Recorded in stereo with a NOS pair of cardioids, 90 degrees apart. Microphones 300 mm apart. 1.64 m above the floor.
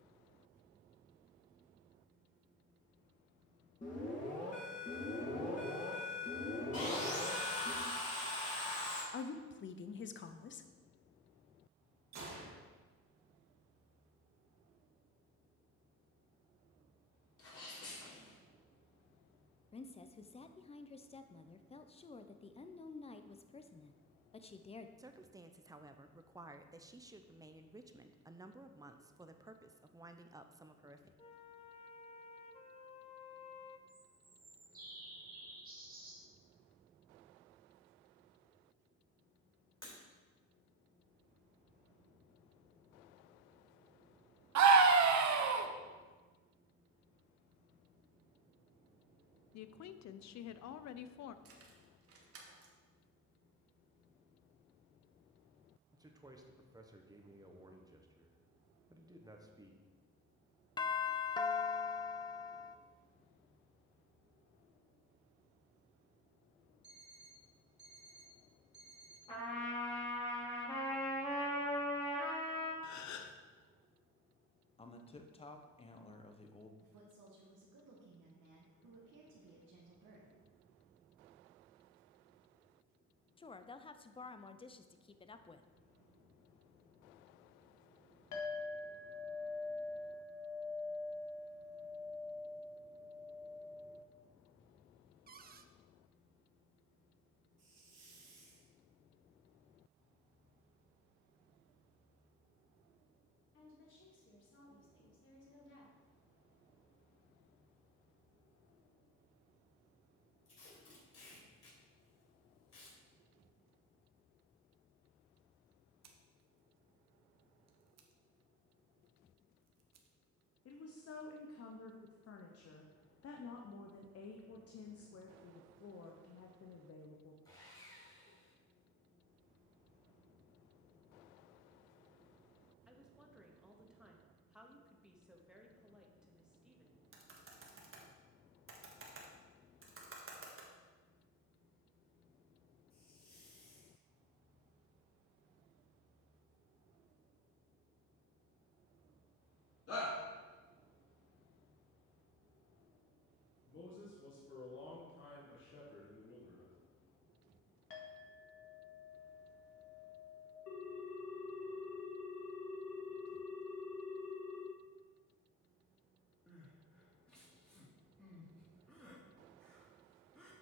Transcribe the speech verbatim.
Are you pleading his cause? Princess, who sat behind her stepmother, felt sure that the unknown knight was Percinet, but she dared. Circumstances, however, required that she should remain in Richmond a number of months for the purpose of winding up some of her affairs. The acquaintance she had already formed. Once or twice the professor gave me a warning gesture, but he did not speak. On the tip-top antler of the old foot soldier was a good-looking young man who appeared to be of gentle birth. Sure, they'll have to borrow more dishes to keep it up with. And that Shakespeare saw these things, there is no doubt. It was so encumbered with furniture that not more than eight or ten square feet of floor had been available. I was wondering all the time how you could be so very polite to Miss Stephen. Moses was for a long time a shepherd in the wilderness.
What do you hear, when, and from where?
3.8 s an alarm: 25° left, 3 m
6.7 s sawing: 25° left, 4 m
9.1 s a woman speaking: 40° left, 0.7 m
12.1 s a gunshot: 60° right, 2.5 m
17.4 s a sneeze: 50° left, 4 m
19.7 s a woman speaking: 20° left, 0.7 m
25.0 s a woman speaking: 10° right, 0.5 m
31.2 s a flute: 20° left, 0.7 m
33.9 s a bird: 30° right, 2.5 m
39.8 s breaking glass: 15° left, 3.5 m
44.5 s a scream: 65° right, 1.1 m
49.5 s a woman speaking: 65° left, 0.6 m
51.5 s keys jangling: 55° right, 1.5 m
55.9 s a man speaking: 10° right, 1.2 m
60.8 s a doorbell: 15° left, 0.5 m
66.8 s an alarm clock: 35° right, 2.5 m
69.3 s a trumpet: 15° left, 3 m
72.8 s a gasp: 70° left, 0.8 m
74.8 s a man speaking: 20° left, 1.1 m
76.8 s a woman speaking: 70° right, 1.6 m
83.4 s a woman speaking: 20° left, 0.6 m
88.3 s a clink: 70° left, 1.7 m
95.3 s a cupboard door: 30° right, 0.6 m
97.6 s a hiss: 60° right, 3.5 m
103.5 s a woman speaking: 40° left, 4 m
110.5 s tape being pulled: 50° left, 3.5 m
116.0 s scissors: 60° right, 1.2 m
120.7 s a woman speaking: 50° left, 1.0 m
127.5 s sawing: 15° left, 3.5 m
132.9 s a woman speaking: straight ahead, 1.7 m
137.1 s typing on a keyboard: 45° right, 1.8 m
142.9 s a hiss: 30° left, 3 m
149.9 s a shout: 55° left, 3.5 m
153.7 s a man speaking: 40° left, 1.9 m
157.9 s a clink: 50° left, 2 m
160.7 s a ringtone: 65° left, 1.6 m
166.5 s crying: 5° left, 2.5 m